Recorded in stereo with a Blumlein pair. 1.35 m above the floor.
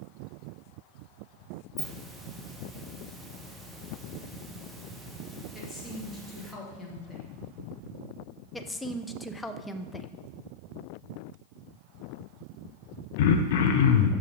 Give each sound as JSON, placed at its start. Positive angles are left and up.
{"t": 1.8, "sound": "a hiss", "azimuth_deg": -10, "distance_m": 0.8}
{"t": 5.5, "sound": "a woman speaking", "azimuth_deg": 5, "distance_m": 2.5}
{"t": 8.5, "sound": "a woman speaking", "azimuth_deg": 5, "distance_m": 0.6}
{"t": 13.2, "sound": "throat clearing", "azimuth_deg": 55, "distance_m": 0.7}